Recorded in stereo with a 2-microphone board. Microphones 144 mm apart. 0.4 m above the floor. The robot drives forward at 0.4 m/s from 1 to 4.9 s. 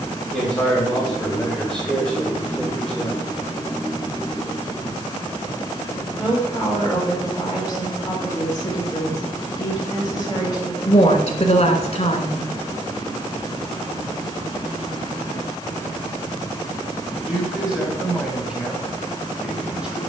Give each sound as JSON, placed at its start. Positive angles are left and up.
{"t": 0.3, "sound": "a man speaking", "side_deg": 0, "distance_m": 2.0}
{"t": 6.2, "sound": "a woman speaking", "side_deg": -5, "distance_m": 2.0}
{"t": 10.9, "sound": "a woman speaking", "side_deg": 50, "distance_m": 1.3}
{"t": 17.3, "sound": "a man speaking", "side_deg": -5, "distance_m": 1.7}